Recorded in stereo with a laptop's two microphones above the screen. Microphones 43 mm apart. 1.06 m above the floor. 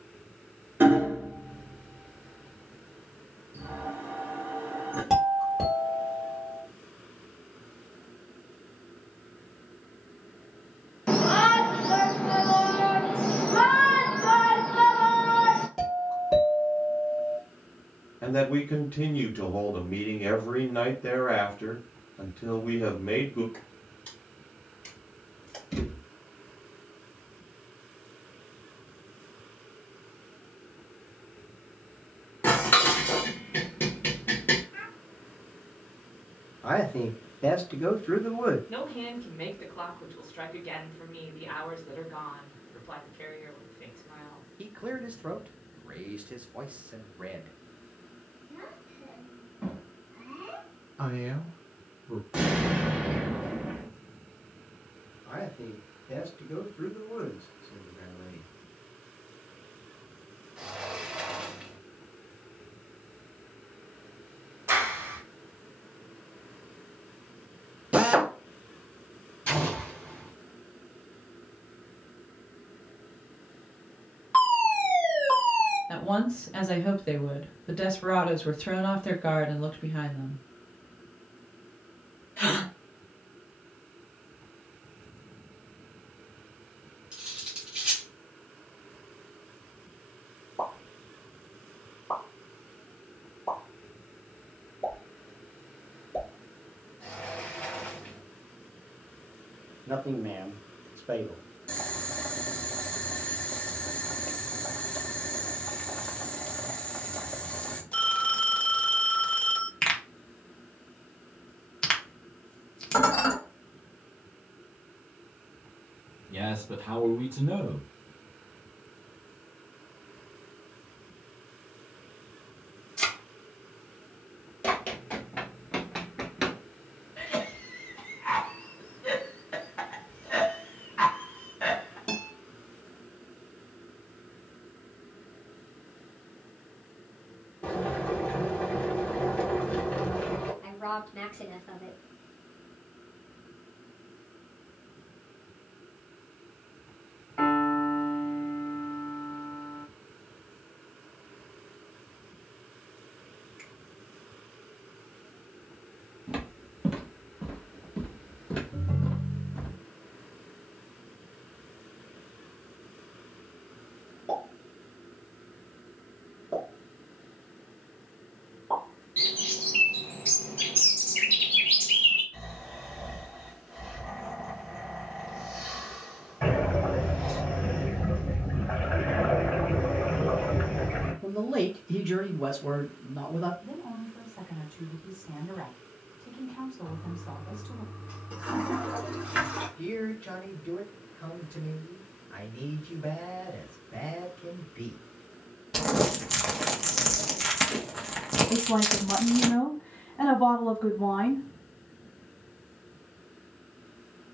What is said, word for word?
And that we continue to hold a meeting every night thereafter until we have made good. I think best to go through the wood. No hand can make the clock which will strike again for me the hours that are gone, replied the carrier with a faint smile. He cleared his throat, raised his voice, and read. I am. I think best to go through the woods, said the valet. At once, as I hoped they would, the desperadoes were thrown off their guard and looked behind them. Nothing, ma'am. It's fatal. Yes, but how are we to know? I robbed Maxineth of it. From the lake, he journeyed westward, not without... Then only for a second or two did he stand erect, taking counsel with himself as to what... Dear Johnny Dewett, come to me. I need you bad as bad can be. A slice of mutton, you know, and a bottle of good wine.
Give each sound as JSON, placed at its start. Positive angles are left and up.
{"t": 0.8, "sound": "hammering", "side_deg": -55, "distance_m": 0.5}
{"t": 5.1, "sound": "a doorbell", "side_deg": -10, "distance_m": 1.0}
{"t": 11.1, "sound": "a shout", "side_deg": 25, "distance_m": 0.5}
{"t": 15.8, "sound": "a doorbell", "side_deg": 0, "distance_m": 1.0}
{"t": 18.2, "sound": "a man speaking", "side_deg": 35, "distance_m": 0.9}
{"t": 23.5, "sound": "footsteps", "side_deg": 35, "distance_m": 1.5}
{"t": 25.7, "sound": "a thud", "side_deg": 10, "distance_m": 1.0}
{"t": 32.4, "sound": "dishes clattering", "side_deg": 55, "distance_m": 0.6}
{"t": 34.7, "sound": "a child speaking", "side_deg": 65, "distance_m": 1.0}
{"t": 36.6, "sound": "a man speaking", "side_deg": 30, "distance_m": 0.8}
{"t": 38.7, "sound": "a woman speaking", "side_deg": 45, "distance_m": 1.2}
{"t": 44.6, "sound": "a man speaking", "side_deg": -35, "distance_m": 0.6}
{"t": 48.5, "sound": "a child speaking", "side_deg": -20, "distance_m": 1.4}
{"t": 51.0, "sound": "a man speaking", "side_deg": -35, "distance_m": 0.8}
{"t": 52.3, "sound": "an explosion", "side_deg": -15, "distance_m": 1.4}
{"t": 55.2, "sound": "a man speaking", "side_deg": 55, "distance_m": 1.0}
{"t": 60.6, "sound": "a sliding door", "side_deg": -15, "distance_m": 0.5}
{"t": 64.7, "sound": "a clap", "side_deg": -80, "distance_m": 0.8}
{"t": 67.9, "sound": "a drill", "side_deg": -35, "distance_m": 0.5}
{"t": 69.5, "sound": "an explosion", "side_deg": 35, "distance_m": 1.3}
{"t": 74.3, "sound": "a fire alarm", "side_deg": 30, "distance_m": 1.3}
{"t": 75.9, "sound": "a woman speaking", "side_deg": 20, "distance_m": 0.7}
{"t": 82.4, "sound": "a gasp", "side_deg": 50, "distance_m": 1.2}
{"t": 87.1, "sound": "cutlery clinking", "side_deg": -20, "distance_m": 1.5}
{"t": 90.6, "sound": "a pop", "side_deg": 55, "distance_m": 1.4}
{"t": 97.0, "sound": "a sliding door", "side_deg": 40, "distance_m": 1.5}
{"t": 99.9, "sound": "a man speaking", "side_deg": -80, "distance_m": 0.7}
{"t": 101.7, "sound": "boiling", "side_deg": 30, "distance_m": 0.7}
{"t": 107.9, "sound": "a phone ringing", "side_deg": 35, "distance_m": 0.5}
{"t": 109.8, "sound": "a pop", "side_deg": 25, "distance_m": 0.6}
{"t": 112.9, "sound": "dishes clattering", "side_deg": 80, "distance_m": 0.9}
{"t": 116.3, "sound": "a man speaking", "side_deg": -55, "distance_m": 0.6}
{"t": 123.0, "sound": "a thud", "side_deg": 20, "distance_m": 0.8}
{"t": 124.6, "sound": "running footsteps", "side_deg": 40, "distance_m": 1.5}
{"t": 127.2, "sound": "a cough", "side_deg": 30, "distance_m": 0.8}
{"t": 132.1, "sound": "a guitar", "side_deg": 25, "distance_m": 0.8}
{"t": 137.6, "sound": "boiling", "side_deg": 40, "distance_m": 0.8}
{"t": 140.6, "sound": "a woman speaking", "side_deg": 30, "distance_m": 0.9}
{"t": 147.4, "sound": "a piano", "side_deg": 45, "distance_m": 1.5}
{"t": 153.6, "sound": "a finger snap", "side_deg": -20, "distance_m": 1.1}
{"t": 156.3, "sound": "footsteps", "side_deg": -20, "distance_m": 1.1}
{"t": 158.7, "sound": "a ringtone", "side_deg": -5, "distance_m": 0.6}
{"t": 164.3, "sound": "a pop", "side_deg": 5, "distance_m": 1.1}
{"t": 169.2, "sound": "a bird", "side_deg": 45, "distance_m": 1.2}
{"t": 172.3, "sound": "snoring", "side_deg": -5, "distance_m": 1.3}
{"t": 176.4, "sound": "breathing", "side_deg": 45, "distance_m": 1.4}
{"t": 181.2, "sound": "a man speaking", "side_deg": 0, "distance_m": 0.6}
{"t": 183.6, "sound": "a woman speaking", "side_deg": 25, "distance_m": 1.3}
{"t": 186.8, "sound": "a toilet flushing", "side_deg": -30, "distance_m": 0.9}
{"t": 189.8, "sound": "a man speaking", "side_deg": 40, "distance_m": 1.5}
{"t": 195.7, "sound": "crumpling", "side_deg": 5, "distance_m": 0.5}
{"t": 198.5, "sound": "a woman speaking", "side_deg": 30, "distance_m": 1.2}